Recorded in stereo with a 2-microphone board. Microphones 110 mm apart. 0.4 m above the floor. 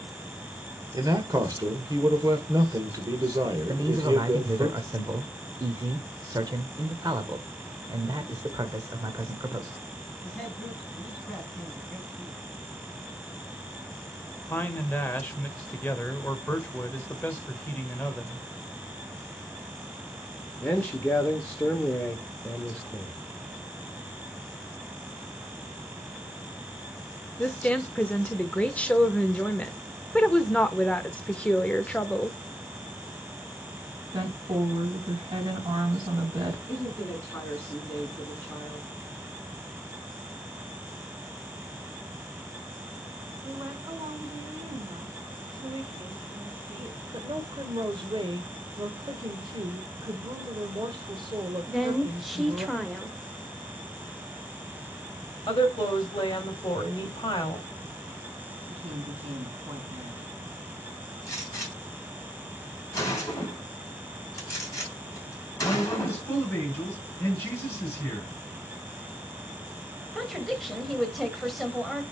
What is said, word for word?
In that costume, he would have left nothing to be desired The maze if of a he had life been is neither a simple, easy, certain, infallible, and that is the purpose of my present proposal. Pine and ash mixed together, or birchwood, is the best for heating an oven. And she gathered Sturmier and was queen. This dance presented a great show of enjoyment, but it was not without its peculiar troubles. Bent forward with her head and arms on the bed. It had been a tiresome day for the child. We went along with Maria now, till we came to the estate. But no primrose ray, nor clicking key, could woo the remorseful soul of Then she triumphed. Other clothes lay on the floor in neat piles. The king became quite red. My world is full of angels, and Jesus is here. Contradiction he would take for simple art.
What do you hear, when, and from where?
0.9 s a man speaking: 35° right (ahead or behind), 1.5 m
3.7 s a man speaking: 35° right (ahead or behind), 1.0 m
10.2 s a man speaking: 10° left (ahead or behind), 3.5 m
14.5 s a man speaking: 15° left (ahead or behind), 1.4 m
20.6 s a man speaking: 15° left (ahead or behind), 1.1 m
27.4 s a woman speaking: 10° left (ahead or behind), 0.8 m
34.1 s a woman speaking: 40° right (ahead or behind), 3.5 m
36.7 s a woman speaking: 30° left (ahead or behind), 4.5 m
43.4 s a woman speaking: 40° right (ahead or behind), 3 m
47.1 s a woman speaking: 40° right (ahead or behind), 1.4 m
51.7 s a woman speaking: centre (ahead or behind), 1.3 m
55.5 s a woman speaking: 40° left (ahead or behind), 2.5 m
58.7 s a woman speaking: 60° right (ahead or behind), 3.5 m
61.3 s a gunshot: 30° left (ahead or behind), 3.5 m
65.6 s a man speaking: 25° left (ahead or behind), 5.5 m
70.2 s a woman speaking: centre (ahead or behind), 2.0 m